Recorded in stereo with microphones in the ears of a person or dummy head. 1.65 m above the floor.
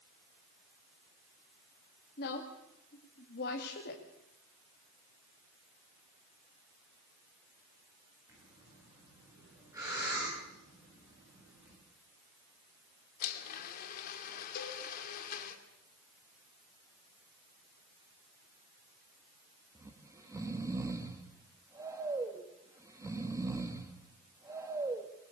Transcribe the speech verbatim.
No. Why should it?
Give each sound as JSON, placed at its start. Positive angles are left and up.
{"t": 2.2, "sound": "a woman speaking", "side_deg": 55, "distance_m": 3.0}
{"t": 8.3, "sound": "breathing", "side_deg": -10, "distance_m": 9.5}
{"t": 13.2, "sound": "a blender", "side_deg": 50, "distance_m": 2.0}
{"t": 14.6, "sound": "a cowbell", "side_deg": 60, "distance_m": 3.0}
{"t": 19.8, "sound": "snoring", "side_deg": -20, "distance_m": 2.0}